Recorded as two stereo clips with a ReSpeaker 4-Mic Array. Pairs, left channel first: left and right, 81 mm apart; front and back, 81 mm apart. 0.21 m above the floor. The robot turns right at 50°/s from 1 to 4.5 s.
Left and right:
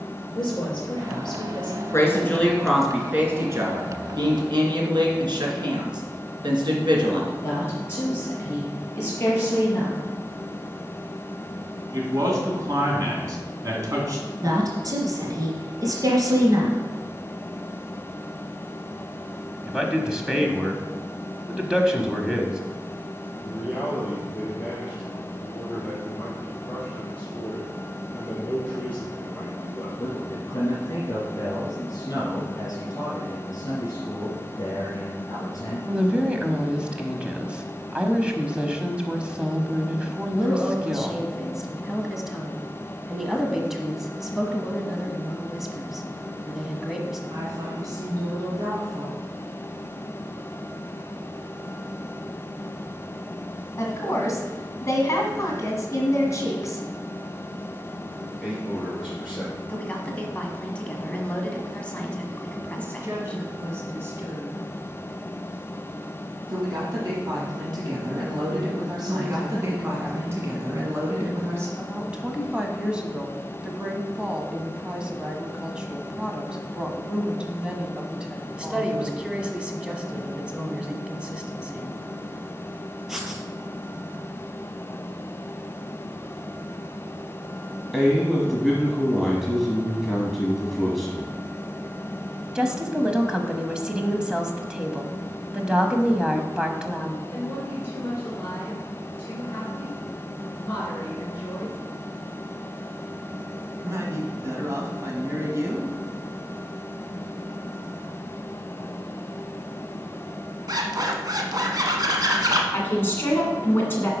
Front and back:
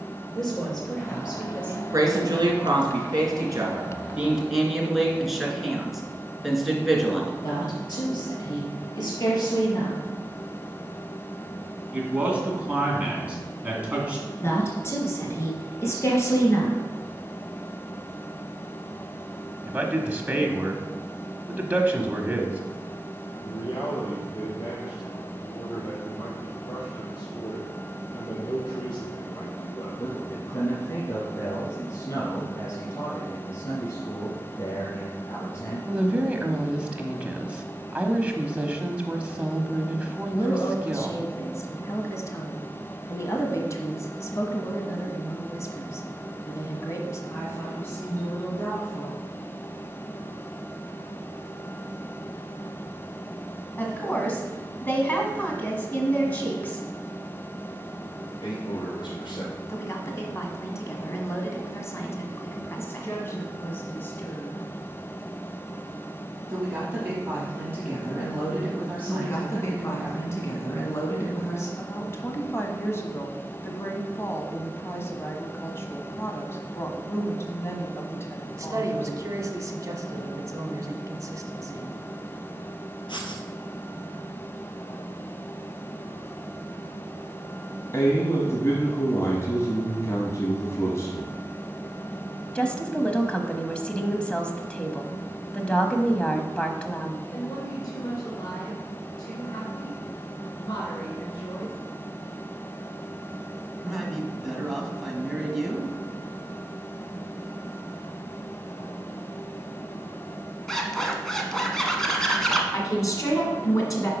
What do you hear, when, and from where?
0.3 s a woman speaking: 85° left, 4.5 m; by 1.8 s 125° left, 4.5 m
1.9 s a woman speaking: 140° left, 2 m; by 7.3 s 95° right, 2 m
7.4 s a woman speaking: 30° left, 4.5 m
11.9 s a man speaking: 110° right, 2.5 m
14.4 s a woman speaking: 55° right, 2.5 m
19.6 s a man speaking: 155° right, 1.1 m
23.4 s a man speaking: 20° left, 3.5 m
30.0 s a man speaking: 45° left, 3.5 m
35.9 s a woman speaking: 140° right, 1.0 m
40.3 s a woman speaking: 5° right, 1.3 m
47.3 s a woman speaking: 60° right, 2 m
53.8 s a woman speaking: 55° left, 2 m
58.2 s a man speaking: 5° left, 3.5 m
59.7 s a woman speaking: 25° left, 1.7 m
62.8 s a woman speaking: 45° right, 1.5 m
66.5 s a woman speaking: 115° right, 4.5 m
69.1 s a woman speaking: 45° right, 1.8 m
71.8 s a woman speaking: 20° right, 1.4 m
78.6 s a man speaking: 160° right, 1.3 m
83.1 s writing: 5° right, 1.4 m
87.9 s a man speaking: straight ahead, 1.2 m
92.5 s a woman speaking: 40° right, 0.9 m
97.3 s a woman speaking: 30° left, 3 m
103.8 s a man speaking: 90° right, 1.7 m
110.7 s a zipper: 80° right, 1.2 m
112.7 s a woman speaking: 35° left, 2 m